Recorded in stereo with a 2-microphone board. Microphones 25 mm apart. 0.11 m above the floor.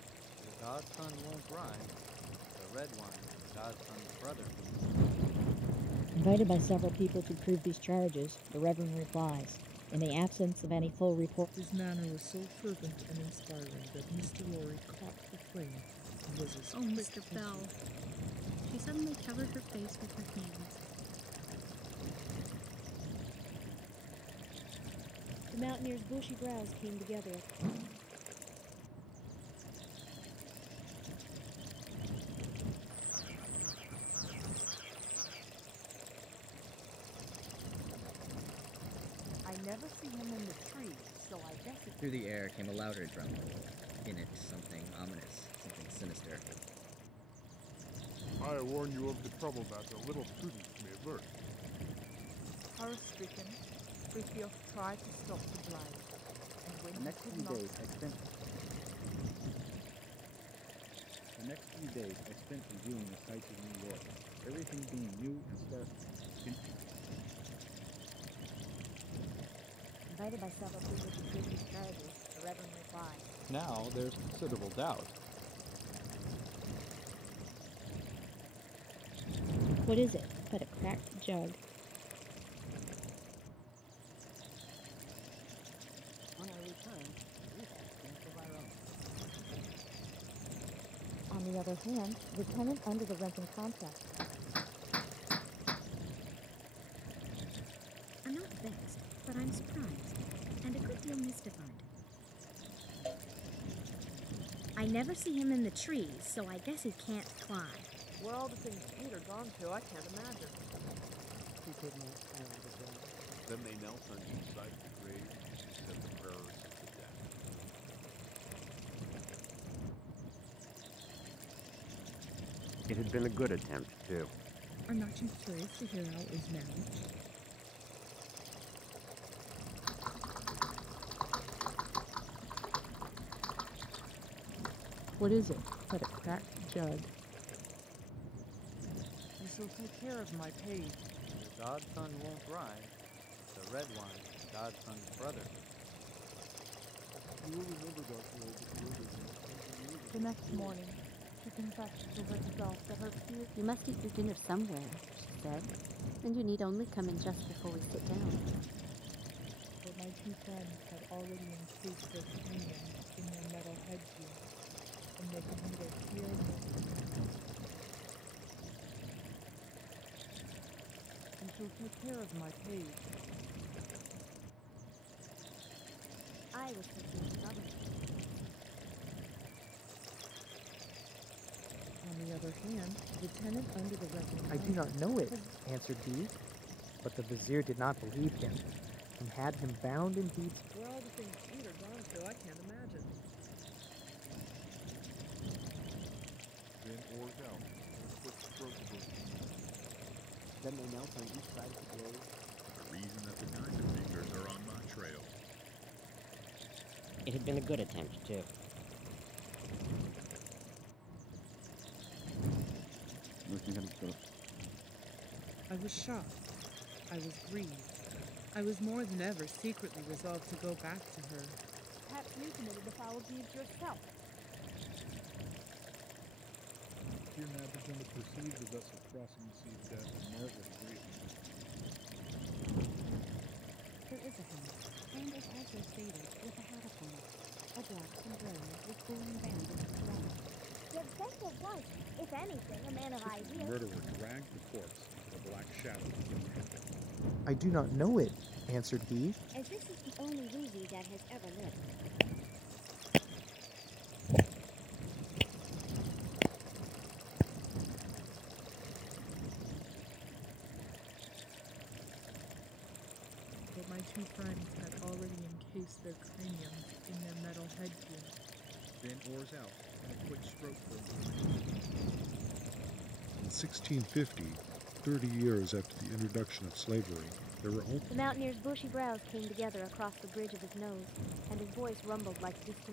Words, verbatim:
The God Son won't grind. The red wine is God Son's brother. Invited by several people to prove these charges, the Reverend replies, in the absence of any full report. His manner was so fervent and inspiring that Mister Lorry caught the flame and was as Oh, Mister Bell. She suddenly covered her face with her hands. The mountaineer's bushy brows came together. I never see him in the trees, so I guess it... Through the air came a louder drum. In it, something ominous, something sinister. I warn you of the trouble that a little prudence may avert. Horror-stricken, Frithiof tried to stop the blind, and when the next few not... days I spent the next few days I spent reviewing the sights of New York, everything being new and startling. Invited by several people to prove these charges, the Reverend replied. Now there's considerable doubt. What is it but a cracked jug? On our return, we have strength of our own. On the other hand, the tenant under the renting contract. I'm not vexed, but I'm surprised, and a good deal mystified. I never see him in the trees, so I guess he can't fly. Where all the things Peter gone to, I can't imagine. He could not find the ground. Then they knelt on each side of the grave and said the prayers of the dead. It had been a good attempt, too. Are not you curious to hear how it was managed? What is it but a cracked jug? You shall take care of my page. The God Son won't grind. The red wine is God Son's brother. You will remember, Doctor Old, the next morning, she confessed to herself that her fear... You must eat your dinner somewhere, she said. And you need only come in just before we sit down. But my two friends had already increased their communion in their metal headgear, and they could neither hear nor see. And she'll take care of my page. I was thinking of other things. On the other hand, the tenant under the renting... I do not know it, answered he. But the vizier did not believe him, and had him bound in deeds. Where all the things Peter gone to, I can't imagine. Then oars out, and a quick stroke of it. Then they knelt on each side of the grave. The reason that the diamond fingers are on my trail. It had been a good attempt, too. I was shocked. I was grieved. I was more than ever secretly resolved to go back to her. Perhaps you committed the foul deeds yourself. Here now began to perceive the vessel crossing the sea of death and marveled greatly. There is a house, and as also stated, with a hat upon it, a black sombrero with golden band at the front. Yet Bethel was, if anything, a man of ideas. The murderer dragged the corpse into the black shadow of the head. I do not know it, answered he. As this is the only Wheezy that has ever lived. But my two friends had already encased their craniums in their metal headgear. Then oars out, and a quick stroke for In sixteen fifty, thirty years after the introduction of slavery, there were only... The mountaineer's bushy brows came together across the bridge of his nose, and his voice rumbled like distant...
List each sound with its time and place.
0.4 s a man speaking: 70° left (ahead or behind)
6.2 s a woman speaking: 50° left (ahead or behind)
11.6 s a woman speaking: 30° right (ahead or behind)
16.7 s a woman speaking: 20° right (ahead or behind)
25.5 s a woman speaking: centre (ahead or behind)
27.6 s a whoosh: 45° right (ahead or behind)
32.9 s an alarm: 70° right (ahead or behind)
39.5 s a woman speaking: 55° right (ahead or behind)
42.0 s a man speaking: 25° right (ahead or behind)
48.4 s a man speaking: 45° left (ahead or behind)
52.8 s a woman speaking: 65° left (ahead or behind)
56.9 s a man speaking: 25° left (ahead or behind)
61.4 s a man speaking: 45° right (ahead or behind)
70.1 s a woman speaking: 65° right (ahead or behind)
73.5 s a man speaking: 65° left (ahead or behind)
79.9 s a woman speaking: 60° left (ahead or behind)
86.4 s a man speaking: 45° right (ahead or behind)
91.3 s a woman speaking: 40° left (ahead or behind)
94.2 s hammering: 75° left (ahead or behind)
98.2 s a woman speaking: centre (ahead or behind)
103.0 s a cowbell: 40° right (ahead or behind)
104.8 s a woman speaking: centre (ahead or behind)
108.2 s a woman speaking: 60° left (ahead or behind)
111.6 s a man speaking: 50° right (ahead or behind)
113.5 s a man speaking: 80° left
122.9 s a man speaking: 45° left (ahead or behind)
124.9 s a woman speaking: 5° right (ahead or behind)
129.7 s typing on a keyboard: 50° left (ahead or behind)
135.2 s a woman speaking: 50° left (ahead or behind)
139.4 s a woman speaking: 55° left (ahead or behind)
141.4 s a man speaking: 45° right (ahead or behind)
147.4 s a man speaking: 50° left (ahead or behind)
150.1 s a woman speaking: 70° left (ahead or behind)
153.6 s a woman speaking: 75° right (ahead or behind)
159.8 s a woman speaking: 40° left (ahead or behind)
171.4 s a woman speaking: 55° left (ahead or behind)
176.5 s a woman speaking: 75° right (ahead or behind)
182.0 s a woman speaking: 15° left (ahead or behind)
184.5 s a man speaking: 75° left (ahead or behind)
190.7 s a woman speaking: 5° left (ahead or behind)
196.8 s a man speaking: 30° right (ahead or behind)
200.6 s a man speaking: 70° right (ahead or behind)
202.7 s a man speaking: 10° left (ahead or behind)
207.3 s a man speaking: 5° right (ahead or behind)
213.4 s a man speaking: 5° left (ahead or behind)
215.7 s a woman speaking: 20° right (ahead or behind)
222.1 s a woman speaking: 70° right (ahead or behind)
227.4 s a man speaking: 40° right (ahead or behind)
234.1 s a woman speaking: 50° right (ahead or behind)
240.9 s a woman speaking: 20° left (ahead or behind)
243.2 s a man speaking: 10° left (ahead or behind)
247.5 s a man speaking: 5° left (ahead or behind)
249.5 s a woman speaking: 45° left (ahead or behind)
252.2 s a clap: 40° left (ahead or behind)
263.7 s a woman speaking: 5° right (ahead or behind)
269.0 s a man speaking: 20° right (ahead or behind)
273.4 s a man speaking: 20° right (ahead or behind)
278.1 s a woman speaking: 35° left (ahead or behind)